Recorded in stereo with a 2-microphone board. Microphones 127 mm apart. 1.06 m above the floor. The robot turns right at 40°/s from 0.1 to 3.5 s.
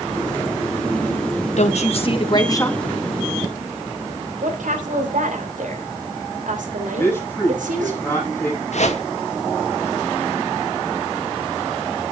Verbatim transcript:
Don't you see the grape shot? What castle is that out there? Asked the knight. This creek it seems not big.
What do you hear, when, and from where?
1.6 s a woman speaking: 115° left, 1.5 m; by 2.8 s 160° left, 1.5 m
4.4 s a woman speaking: 85° right, 3.5 m
7.0 s a man speaking: 15° left (ahead or behind), 7.5 m
8.7 s a whoosh: 65° left (ahead or behind), 1.7 m